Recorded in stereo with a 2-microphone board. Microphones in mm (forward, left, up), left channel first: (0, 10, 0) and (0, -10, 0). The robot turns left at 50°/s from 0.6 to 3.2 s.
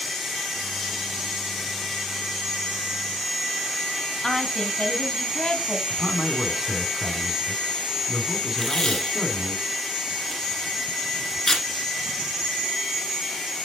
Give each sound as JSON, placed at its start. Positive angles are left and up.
{"t": 4.2, "sound": "a woman speaking", "side_deg": 30, "distance_m": 1.2}
{"t": 5.9, "sound": "a man speaking", "side_deg": -25, "distance_m": 1.2}
{"t": 8.6, "sound": "tape being pulled", "side_deg": 10, "distance_m": 1.9}